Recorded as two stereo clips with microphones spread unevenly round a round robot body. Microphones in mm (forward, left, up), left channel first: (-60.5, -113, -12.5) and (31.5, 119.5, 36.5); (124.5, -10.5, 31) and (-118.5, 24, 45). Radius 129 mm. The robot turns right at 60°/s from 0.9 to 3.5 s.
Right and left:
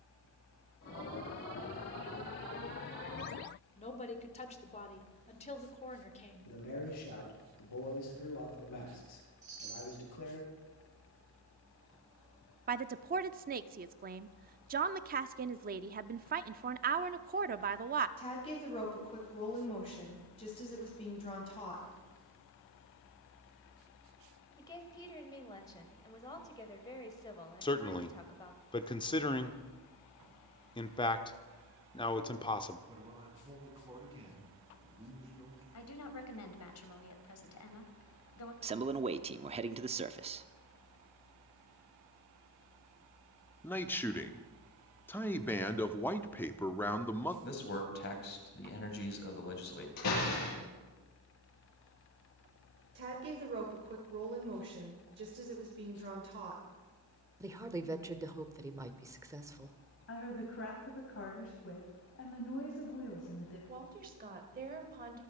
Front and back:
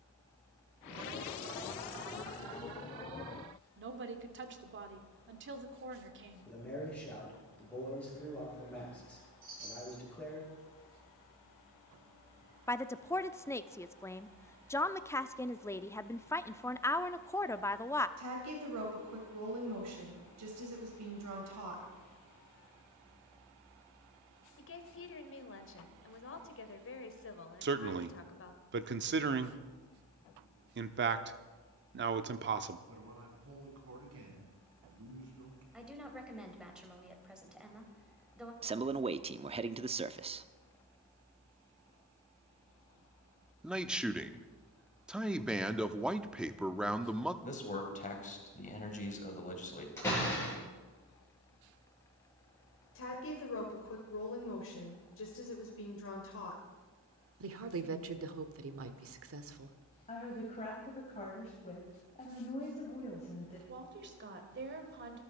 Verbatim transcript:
Nobody could touch the body until the coroner came. With a merry shout, the boys threw off their masks, and I was declared... By the deported snakes, he exclaimed. John McCaskey and his lady had been fighting for an hour and a quarter by the watch. Tad gave the rope a quick rolling motion, just as it was being drawn taut. He gave Peter and me luncheon, and was altogether very civil. Certainly, to talk about. But considering, in fact, now it's impossible. I do not recommend matrimony at present, Emma. Though... Assemble an away team. We're heading to the surface. Night shooting. Tie a band of white paper round the month. This work taxed the energies of the legislative. Tad gave the rope a quick rolling motion, just as it was being drawn taut. He hardly ventured to hope that he might be successful. Out of the crack of the carter's whip and the noise of wheels in the... Walter Scott thereupon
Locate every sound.
3.8 s a woman speaking: 160° right, 1.8 m
6.5 s a man speaking: 95° right, 9.5 m
9.4 s a chime: 130° left, 9.5 m
12.7 s a woman speaking: 45° left, 0.7 m
18.2 s a woman speaking: 175° right, 3.5 m
24.6 s a woman speaking: 40° right, 2 m
27.6 s a man speaking: 165° right, 1.0 m
32.9 s a man speaking: 140° left, 6 m
35.7 s a woman speaking: 100° right, 3 m
38.6 s a man speaking: 130° left, 0.7 m
43.6 s a man speaking: 100° right, 0.8 m
47.4 s a man speaking: 65° right, 3.5 m
50.0 s a door slam: 90° right, 9 m
53.0 s a woman speaking: 15° left, 2.5 m
57.4 s a woman speaking: 150° left, 1.5 m
60.1 s a woman speaking: 70° right, 3 m
63.7 s a woman speaking: 130° left, 2.5 m